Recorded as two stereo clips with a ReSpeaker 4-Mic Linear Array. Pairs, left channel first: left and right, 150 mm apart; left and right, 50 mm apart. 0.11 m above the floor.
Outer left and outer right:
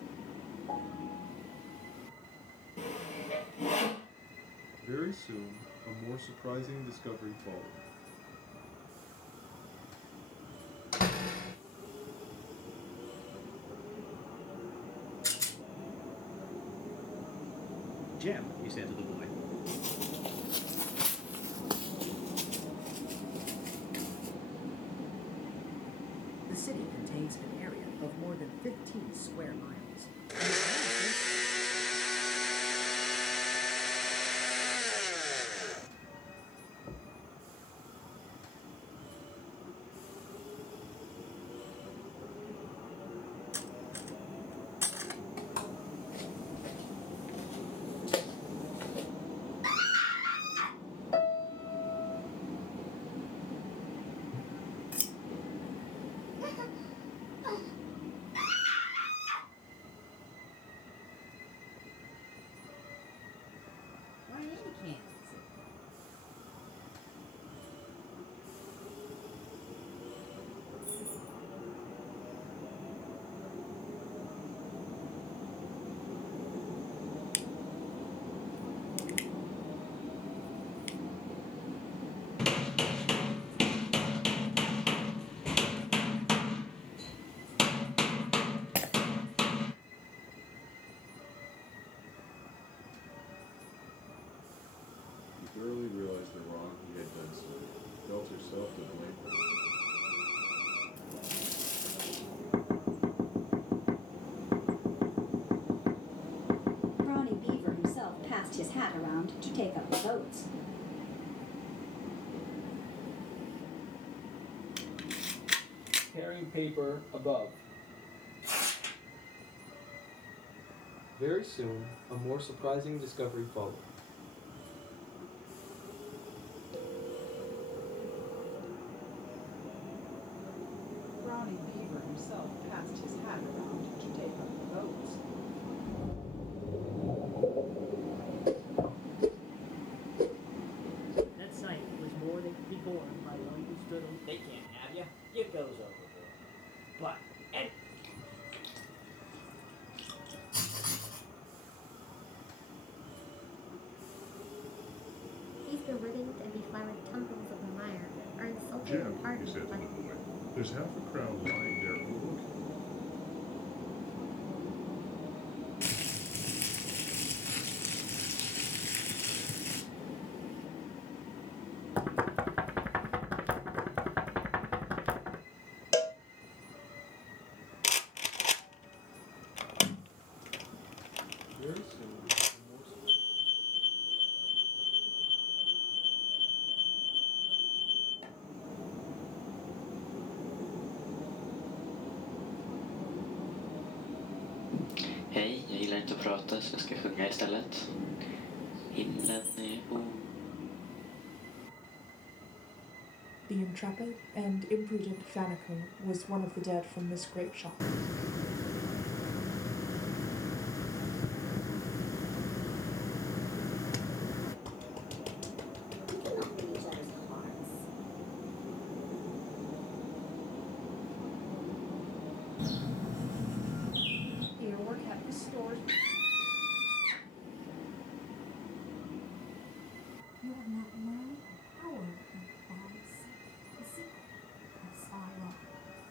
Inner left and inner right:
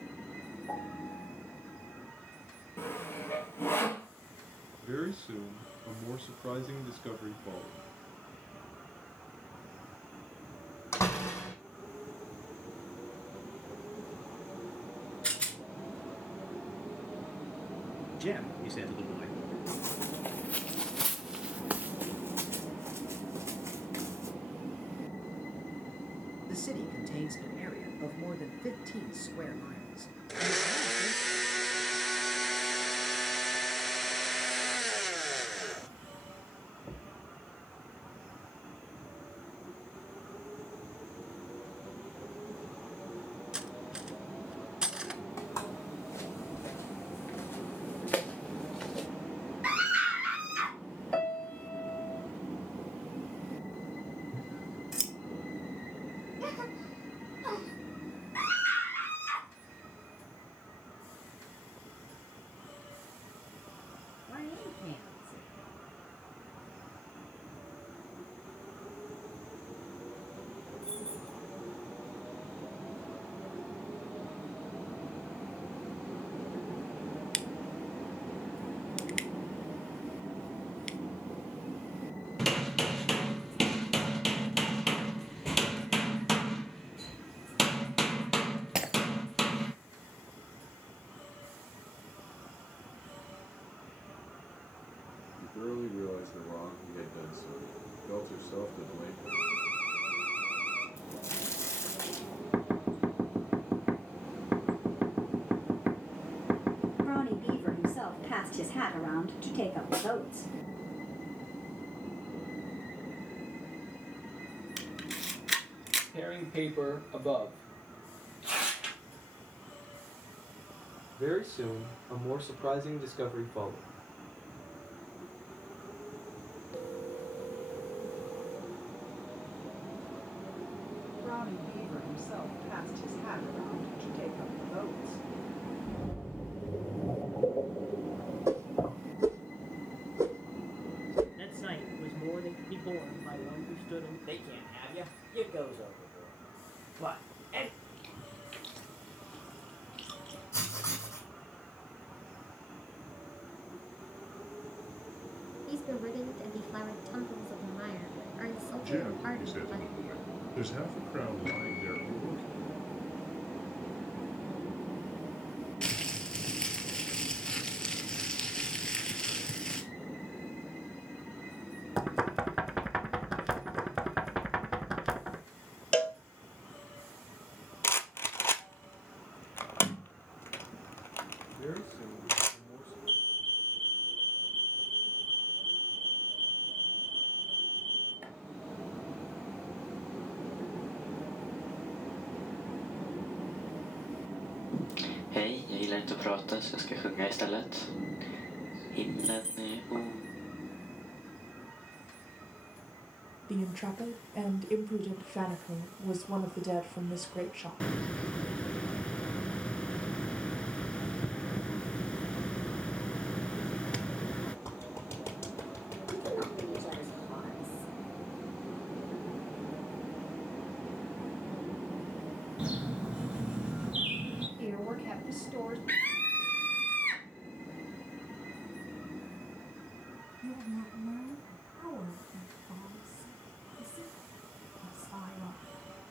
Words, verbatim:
Very soon, a more surprising discovery followed. Jem, he said to the boy. The city contains an area of more than fifteen square miles. Thoroughly realized the wrong he had done so, felt herself to blame. Brownie Beaver himself passed his hat around to take up the votes. Tearing paper above. Very soon, a more surprising discovery followed. Brownie Beaver himself passed his hat around to take up the votes. That sight was more than could be borne by one who stood on. They can't have you. Give those overboard. What? Hey! These bewriggled and beflowered tumbles of the mire are insulting and pardoned. He said to the boy. There's half a crowd lying there overlooking. Very soon, Hej, jag gillar inte att prata så jag ska sjunga istället. Himlen är o... The intrepid and imprudent Fanakin was one of the dead from this great shock. Stores. You have not learned the power of bombs. The secret of Spyro.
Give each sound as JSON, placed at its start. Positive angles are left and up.
{"t": 0.7, "sound": "a piano", "side_deg": 40, "distance_m": 2.0}
{"t": 2.8, "sound": "sawing", "side_deg": 50, "distance_m": 1.2}
{"t": 4.8, "sound": "a man speaking", "side_deg": -20, "distance_m": 1.4}
{"t": 10.9, "sound": "a door slam", "side_deg": 65, "distance_m": 3.5}
{"t": 15.2, "sound": "a rattle", "side_deg": 20, "distance_m": 1.4}
{"t": 18.2, "sound": "a man speaking", "side_deg": 5, "distance_m": 1.4}
{"t": 19.7, "sound": "running footsteps", "side_deg": 60, "distance_m": 1.1}
{"t": 26.5, "sound": "a man speaking", "side_deg": 15, "distance_m": 1.2}
{"t": 30.3, "sound": "a blender", "side_deg": 0, "distance_m": 0.6}
{"t": 36.9, "sound": "a thud", "side_deg": 5, "distance_m": 1.4}
{"t": 43.5, "sound": "cutlery clinking", "side_deg": -15, "distance_m": 0.6}
{"t": 45.4, "sound": "footsteps", "side_deg": 75, "distance_m": 3.0}
{"t": 49.6, "sound": "a scream", "side_deg": -25, "distance_m": 2.5}
{"t": 51.1, "sound": "a piano", "side_deg": 25, "distance_m": 1.7}
{"t": 54.3, "sound": "scissors", "side_deg": -10, "distance_m": 1.3}
{"t": 56.4, "sound": "a gasp", "side_deg": -20, "distance_m": 3.5}
{"t": 58.4, "sound": "a scream", "side_deg": 45, "distance_m": 2.0}
{"t": 64.3, "sound": "a man speaking", "side_deg": 40, "distance_m": 1.4}
{"t": 70.8, "sound": "keys jangling", "side_deg": 15, "distance_m": 2.5}
{"t": 77.3, "sound": "a crack", "side_deg": 15, "distance_m": 0.5}
{"t": 82.4, "sound": "hammering", "side_deg": 5, "distance_m": 0.7}
{"t": 88.8, "sound": "breaking glass", "side_deg": -10, "distance_m": 0.7}
{"t": 95.4, "sound": "a man speaking", "side_deg": 60, "distance_m": 3.0}
{"t": 99.3, "sound": "an alarm", "side_deg": 30, "distance_m": 1.0}
{"t": 101.0, "sound": "a crack", "side_deg": 65, "distance_m": 3.0}
{"t": 102.5, "sound": "knocking", "side_deg": -30, "distance_m": 1.2}
{"t": 107.0, "sound": "a woman speaking", "side_deg": 25, "distance_m": 2.0}
{"t": 109.9, "sound": "a snare drum", "side_deg": -40, "distance_m": 3.0}
{"t": 114.8, "sound": "a camera shutter", "side_deg": -5, "distance_m": 1.4}
{"t": 116.1, "sound": "tearing paper", "side_deg": -20, "distance_m": 2.5}
{"t": 121.2, "sound": "a man speaking", "side_deg": -35, "distance_m": 3.5}
{"t": 126.7, "sound": "a phone ringing", "side_deg": -40, "distance_m": 1.5}
{"t": 131.2, "sound": "a woman speaking", "side_deg": -35, "distance_m": 2.5}
{"t": 135.8, "sound": "a splash", "side_deg": 30, "distance_m": 3.0}
{"t": 138.5, "sound": "a whoosh", "side_deg": -75, "distance_m": 1.1}
{"t": 141.4, "sound": "a man speaking", "side_deg": 20, "distance_m": 1.1}
{"t": 144.3, "sound": "a man speaking", "side_deg": -40, "distance_m": 3.5}
{"t": 147.8, "sound": "chewing", "side_deg": 20, "distance_m": 3.0}
{"t": 150.5, "sound": "writing", "side_deg": 65, "distance_m": 3.5}
{"t": 155.7, "sound": "a woman speaking", "side_deg": -10, "distance_m": 1.1}
{"t": 158.8, "sound": "a man speaking", "side_deg": -10, "distance_m": 1.8}
{"t": 161.4, "sound": "a microwave", "side_deg": 5, "distance_m": 1.0}
{"t": 165.8, "sound": "crumpling", "side_deg": 15, "distance_m": 1.1}
{"t": 172.0, "sound": "knocking", "side_deg": -10, "distance_m": 0.7}
{"t": 175.9, "sound": "a cowbell", "side_deg": 20, "distance_m": 0.8}
{"t": 177.8, "sound": "a rattle", "side_deg": 55, "distance_m": 0.5}
{"t": 181.5, "sound": "a man speaking", "side_deg": 40, "distance_m": 1.7}
{"t": 183.1, "sound": "a fire alarm", "side_deg": 5, "distance_m": 2.5}
{"t": 188.2, "sound": "chopping", "side_deg": -40, "distance_m": 1.6}
{"t": 194.7, "sound": "singing", "side_deg": 55, "distance_m": 2.5}
{"t": 199.2, "sound": "keys jangling", "side_deg": -15, "distance_m": 0.9}
{"t": 203.5, "sound": "a woman speaking", "side_deg": 0, "distance_m": 2.0}
{"t": 207.8, "sound": "a hiss", "side_deg": 20, "distance_m": 0.7}
{"t": 214.7, "sound": "a clap", "side_deg": 60, "distance_m": 3.5}
{"t": 216.1, "sound": "a woman speaking", "side_deg": -55, "distance_m": 3.5}
{"t": 222.6, "sound": "a bird", "side_deg": -20, "distance_m": 1.6}
{"t": 224.6, "sound": "a woman speaking", "side_deg": -20, "distance_m": 3.5}
{"t": 225.9, "sound": "a scream", "side_deg": 40, "distance_m": 1.8}
{"t": 230.4, "sound": "a woman speaking", "side_deg": -15, "distance_m": 4.0}